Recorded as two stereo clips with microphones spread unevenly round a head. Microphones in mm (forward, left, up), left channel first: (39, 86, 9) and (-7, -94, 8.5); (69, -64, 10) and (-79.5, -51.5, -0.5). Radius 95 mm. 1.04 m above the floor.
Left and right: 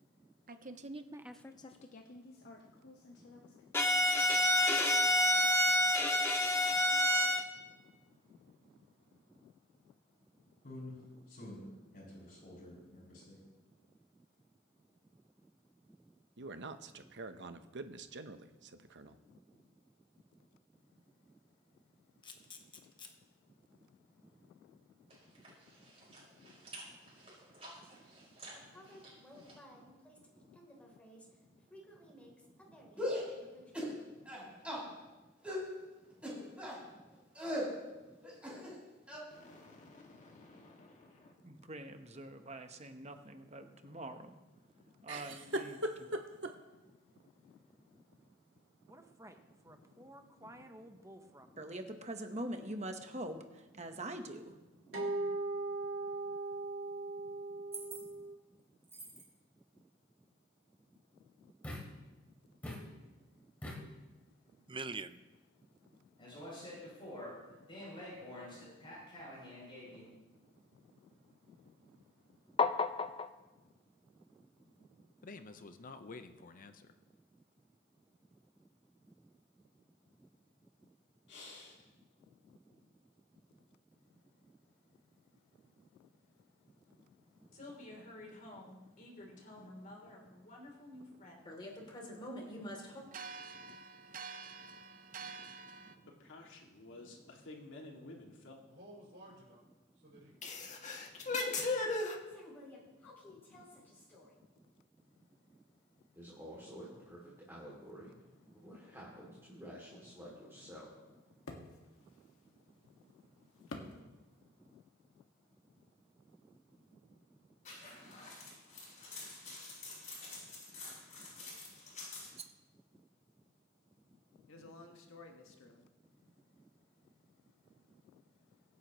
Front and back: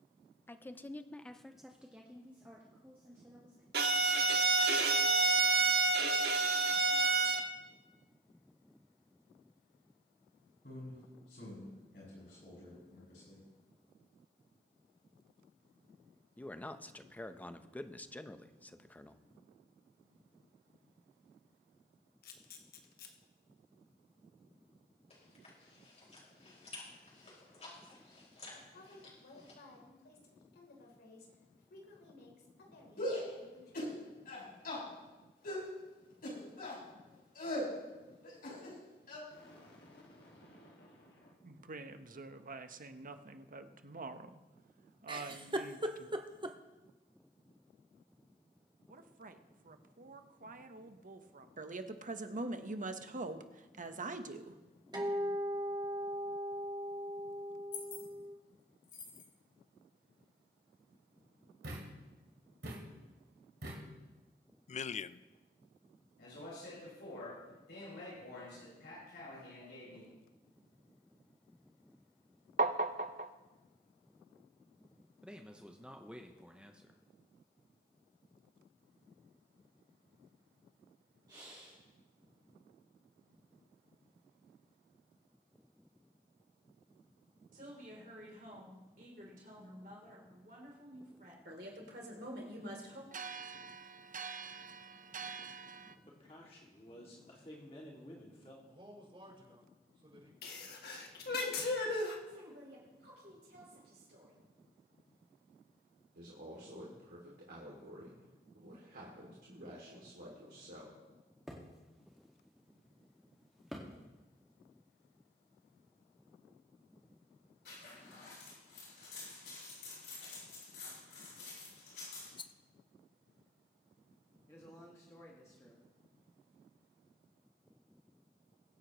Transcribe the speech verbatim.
I continued my efforts after getting these articles until I was Who soon answered the soldier nervously. You are not such a paragon of goodness generally, said the colonel. Pray observe, I say nothing about tomorrow. I leave to... What a fright for a poor, quiet old bullfrog. Early at the present moment, you must hope, as I do. Million. As I said before, them leghorns that Pat Callahan gave me. But Amos was not waiting for an answer. Sylvia hurried home, eager to tell her mother of her wonderful new friend. Early at the present moment, you must hope. The passion was a thing men and women felt. The hall was large enough so that it... Sir William, how can you tell such a story? Is also a perfect allegory of what happens to rationalists like yourself. It is a long story, Mister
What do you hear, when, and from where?
0.5 s a woman speaking: 80° right, 1.0 m; by 3.6 s 100° left, 2 m
3.7 s a violin: 155° left, 1.0 m
10.6 s a man speaking: 35° left, 6.5 m
16.4 s a man speaking: 85° right, 0.9 m
22.2 s a camera shutter: 15° left, 1.3 m
25.1 s chewing: 45° right, 5.5 m
28.6 s a woman speaking: 5° right, 3.5 m
33.0 s a shout: 20° right, 6.5 m
39.3 s an explosion: 25° left, 2 m
41.4 s a woman speaking: 160° right, 0.9 m
45.1 s a giggle: 130° right, 1.1 m
48.9 s a woman speaking: straight behind, 1.0 m
51.6 s a woman speaking: 160° right, 1.1 m
54.9 s a guitar: 125° right, 3 m
57.7 s keys jangling: 30° right, 3 m
61.6 s a thud: 160° left, 2 m
64.7 s a man speaking: 45° right, 0.5 m
66.2 s a man speaking: 15° left, 7 m
72.6 s tapping: 135° left, 0.5 m
75.2 s a man speaking: 95° left, 0.9 m
81.3 s breathing: 105° left, 4.5 m
87.5 s a woman speaking: 125° left, 3.5 m
91.5 s a woman speaking: 145° left, 3 m
93.1 s a bell: 155° right, 0.6 m
96.1 s a man speaking: 60° left, 2.5 m
98.7 s a man speaking: 135° right, 6 m
100.4 s a sneeze: 25° left, 2 m
102.3 s a woman speaking: 155° left, 5 m
106.2 s a man speaking: straight behind, 2.5 m
111.5 s hammering: 85° left, 1.8 m
117.7 s a zipper: 30° left, 7 m
122.4 s a rattle: 55° right, 0.6 m
124.5 s a man speaking: 70° left, 1.5 m